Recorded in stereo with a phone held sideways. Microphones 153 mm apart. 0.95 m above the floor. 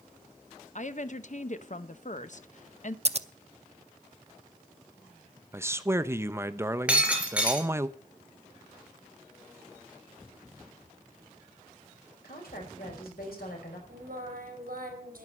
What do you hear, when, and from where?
0.8 s a woman speaking: 55° left (ahead or behind), 0.6 m
3.0 s scissors: 45° right (ahead or behind), 0.5 m
5.5 s a man speaking: 15° right (ahead or behind), 0.7 m
6.9 s breaking glass: 10° right (ahead or behind), 3 m
12.2 s a woman speaking: 85° left, 5 m
13.9 s singing: 70° right (ahead or behind), 4.5 m